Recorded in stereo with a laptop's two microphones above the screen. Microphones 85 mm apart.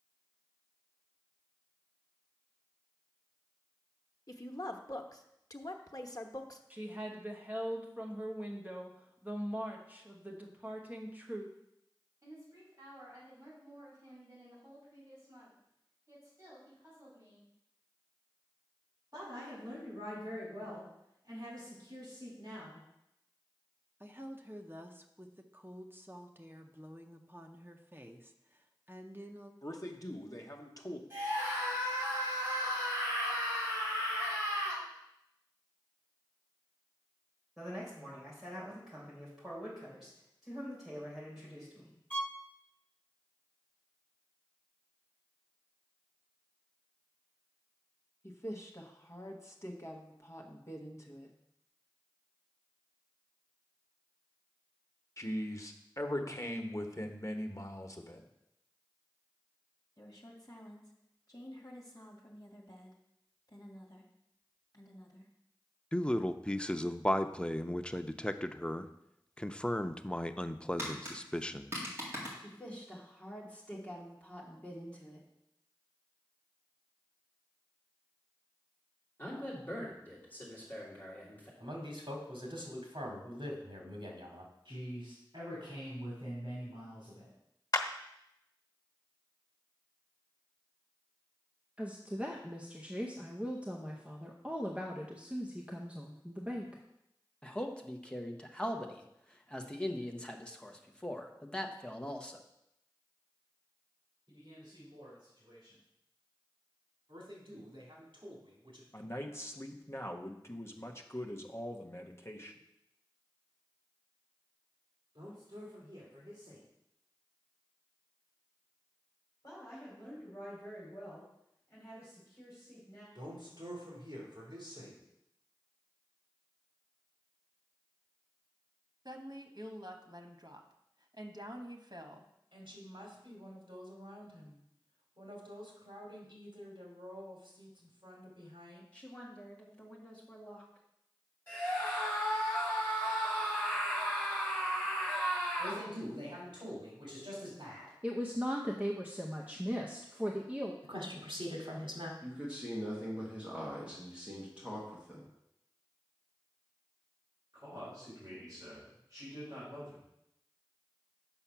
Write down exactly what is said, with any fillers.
If you love books, to what place are books? She had beheld from her window the march of the departing troop. In this brief hour I had learnt more of him than in the whole previous month. Yet still he puzzled me. But I have learned to ride very well, and have a secure seat now. I held her thus with the cold salt air blowing upon her face, and in a... Or if they do, they haven't told me. So the next morning I set out with a company of poor woodcutters, to whom the tailor had introduced me. He fished a hard stick out of the pot and bit into it. Jeeves ever came within many miles of it. There was short silence. Jane heard a sob from the other bed, then another, and another. Two little pieces of byplay in which I detected her confirmed my unpleasant suspicion. He fished a hard stick out of the pot and bit into it. I'm glad Bernard did, said Miss Berengaria emphatically. Among these folk was a dissolute farmer who lived near Muganyama. Jeeves ever came within many miles of it. As to that, Mister Chase, I will tell my father all about it as soon as he comes home from the bank. I hope to be carried to Albany, as the Indians had discoursed before, but that failed also. He began to see more of the situation. Or if they do, they haven't told me, which is... A night's sleep now would do as much good as all the medication. Don't stir from here for his sake. But I have learned to ride very well, and have a secure seat now. Don't stir from here for his sake. Suddenly, ill luck let him drop, and down he fell. And she must be one of those around him. One of those crowding either the row of seats in front or behind. She wondered if the windows were locked. What they do, they haven't told me, which is just as bad. It was not that they were so much missed, for the eel... The question proceeded from his mouth. You could see nothing but his eyes, and he seemed to talk with them. Cause, it may be said, she did not love him.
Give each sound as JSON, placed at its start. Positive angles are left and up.
{"t": 4.3, "sound": "a woman speaking", "side_deg": 45, "distance_m": 1.0}
{"t": 6.7, "sound": "a woman speaking", "side_deg": -20, "distance_m": 1.1}
{"t": 12.2, "sound": "a woman speaking", "side_deg": -30, "distance_m": 5.0}
{"t": 19.1, "sound": "a woman speaking", "side_deg": -40, "distance_m": 5.5}
{"t": 24.0, "sound": "a woman speaking", "side_deg": -25, "distance_m": 0.7}
{"t": 29.6, "sound": "a man speaking", "side_deg": 45, "distance_m": 1.1}
{"t": 31.1, "sound": "a scream", "side_deg": -25, "distance_m": 4.5}
{"t": 37.6, "sound": "a man speaking", "side_deg": -5, "distance_m": 3.0}
{"t": 42.1, "sound": "a violin", "side_deg": 15, "distance_m": 0.6}
{"t": 48.2, "sound": "a woman speaking", "side_deg": 35, "distance_m": 1.1}
{"t": 55.2, "sound": "a man speaking", "side_deg": 40, "distance_m": 1.1}
{"t": 60.0, "sound": "a woman speaking", "side_deg": 45, "distance_m": 1.8}
{"t": 65.9, "sound": "a man speaking", "side_deg": 10, "distance_m": 0.5}
{"t": 70.8, "sound": "tapping", "side_deg": -30, "distance_m": 1.9}
{"t": 72.4, "sound": "a woman speaking", "side_deg": 15, "distance_m": 1.7}
{"t": 79.2, "sound": "a man speaking", "side_deg": 20, "distance_m": 2.0}
{"t": 81.6, "sound": "a man speaking", "side_deg": -80, "distance_m": 2.0}
{"t": 84.7, "sound": "a man speaking", "side_deg": -75, "distance_m": 3.0}
{"t": 87.7, "sound": "a clap", "side_deg": 45, "distance_m": 1.1}
{"t": 91.8, "sound": "a woman speaking", "side_deg": -15, "distance_m": 0.7}
{"t": 97.4, "sound": "a man speaking", "side_deg": 10, "distance_m": 0.8}
{"t": 104.3, "sound": "a man speaking", "side_deg": -55, "distance_m": 4.5}
{"t": 107.1, "sound": "a man speaking", "side_deg": -70, "distance_m": 3.0}
{"t": 108.9, "sound": "a man speaking", "side_deg": 30, "distance_m": 0.8}
{"t": 115.2, "sound": "a man speaking", "side_deg": -60, "distance_m": 2.5}
{"t": 119.4, "sound": "a woman speaking", "side_deg": 30, "distance_m": 2.5}
{"t": 123.2, "sound": "a man speaking", "side_deg": -60, "distance_m": 3.0}
{"t": 129.1, "sound": "a woman speaking", "side_deg": -55, "distance_m": 1.1}
{"t": 132.5, "sound": "a woman speaking", "side_deg": -75, "distance_m": 2.5}
{"t": 138.9, "sound": "a woman speaking", "side_deg": 15, "distance_m": 1.7}
{"t": 141.5, "sound": "a scream", "side_deg": 20, "distance_m": 3.5}
{"t": 145.6, "sound": "a man speaking", "side_deg": -70, "distance_m": 4.0}
{"t": 148.0, "sound": "a woman speaking", "side_deg": -20, "distance_m": 0.6}
{"t": 150.8, "sound": "a woman speaking", "side_deg": -85, "distance_m": 2.0}
{"t": 152.2, "sound": "a man speaking", "side_deg": -15, "distance_m": 1.5}
{"t": 157.5, "sound": "a man speaking", "side_deg": -40, "distance_m": 4.0}